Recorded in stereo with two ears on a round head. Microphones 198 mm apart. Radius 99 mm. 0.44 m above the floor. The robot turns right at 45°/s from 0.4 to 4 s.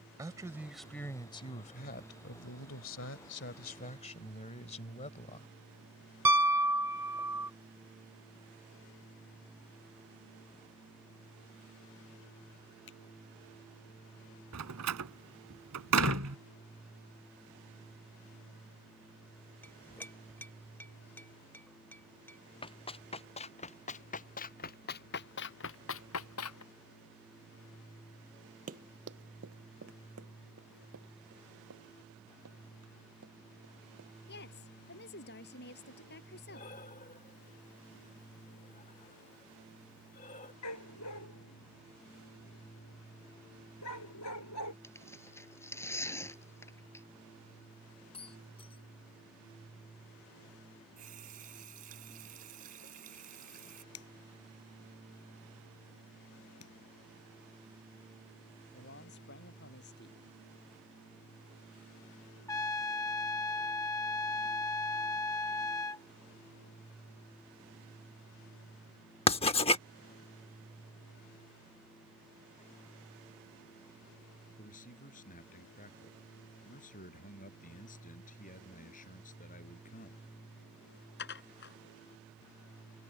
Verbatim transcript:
After the experience you have had of the little sat satisfaction there is in wedlock, Missus Darcy may have slipped it back herself. Alon sprang upon his steed. Receiver snapped and crackled. Mercer had hung up the instant he had my assurance that I would come.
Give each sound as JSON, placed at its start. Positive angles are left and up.
{"t": 0.2, "sound": "a man speaking", "azimuth_deg": -20}
{"t": 6.2, "sound": "a piano", "side_deg": -10}
{"t": 12.9, "sound": "a finger snap", "side_deg": 60}
{"t": 14.5, "sound": "a door slam", "side_deg": -80}
{"t": 19.6, "sound": "a clink", "side_deg": 10}
{"t": 22.6, "sound": "running footsteps", "side_deg": 25}
{"t": 28.7, "sound": "running footsteps", "side_deg": -40}
{"t": 34.3, "sound": "a woman speaking", "side_deg": 50}
{"t": 36.5, "sound": "breathing", "side_deg": 35}
{"t": 40.6, "sound": "a dog barking", "side_deg": 90}
{"t": 44.8, "sound": "tearing paper", "side_deg": 10}
{"t": 48.1, "sound": "breaking glass", "side_deg": 25}
{"t": 51.0, "sound": "a running tap", "side_deg": -40}
{"t": 53.9, "sound": "a finger snap", "side_deg": 80}
{"t": 58.7, "sound": "a man speaking", "side_deg": 50}
{"t": 62.5, "sound": "a trumpet", "side_deg": 15}
{"t": 69.3, "sound": "writing", "side_deg": 25}
{"t": 74.6, "sound": "a man speaking", "side_deg": 40}
{"t": 81.2, "sound": "dishes clattering", "side_deg": 55}